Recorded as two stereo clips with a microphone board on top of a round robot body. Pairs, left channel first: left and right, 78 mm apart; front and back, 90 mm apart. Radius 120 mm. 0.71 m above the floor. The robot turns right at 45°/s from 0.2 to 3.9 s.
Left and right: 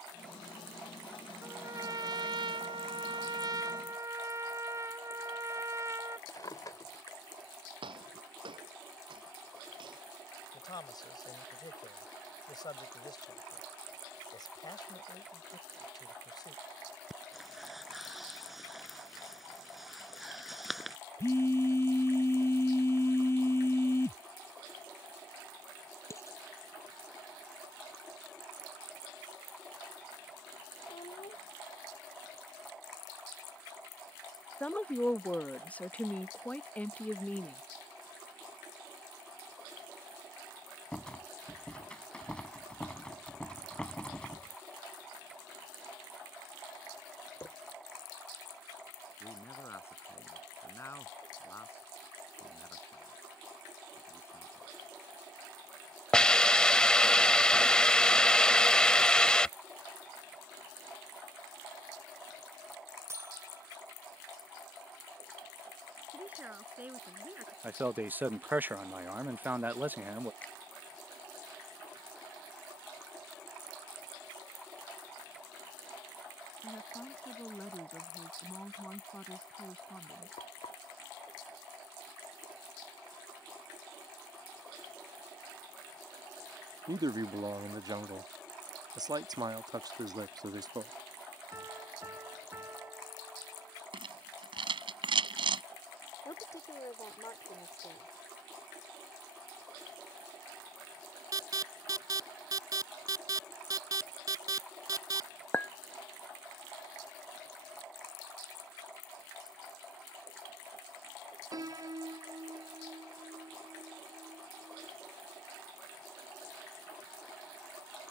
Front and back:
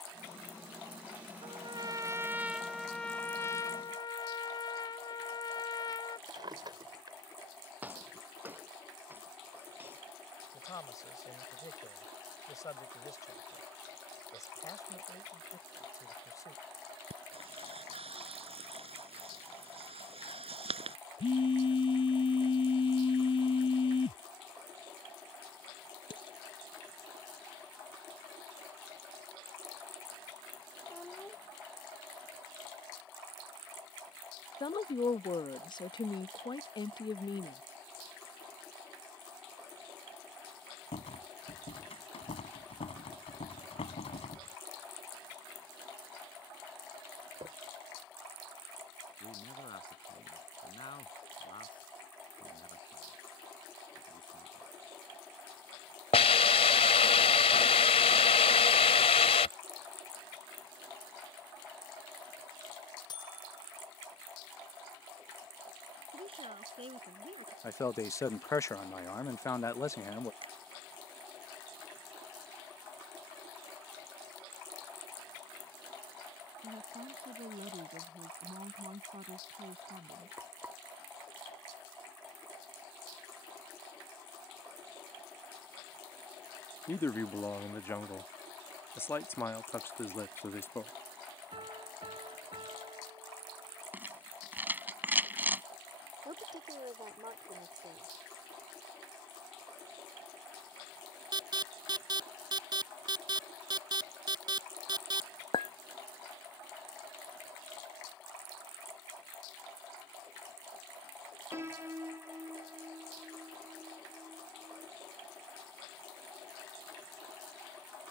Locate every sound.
1.4 s a trumpet: 155° right; by 6.2 s 40° right
6.3 s a drawer: 140° left
7.8 s footsteps: 105° right; by 10.0 s 115° right
10.5 s a man speaking: 55° left
17.1 s breathing: straight behind
21.2 s a phone buzzing: 30° left
26.1 s dishes clattering: 35° left
30.8 s a child speaking: 80° left
34.6 s a woman speaking: 20° left
40.9 s a rattle: 10° left
47.4 s a crack: 145° left
49.2 s a man speaking: 30° left
56.1 s a hiss: 10° left
63.1 s a buzzer: 35° right
66.1 s a woman speaking: 160° right
67.6 s a man speaking: 35° right
70.4 s a finger snap: 160° left
76.6 s a woman speaking: 165° left
80.4 s frying: 110° left
86.9 s a man speaking: 65° right
91.5 s a piano: 150° right
93.9 s a rattle: 110° right
96.2 s a woman speaking: 140° left
101.3 s an alarm: 135° right
105.5 s a clink: 25° left
111.5 s a piano: 120° right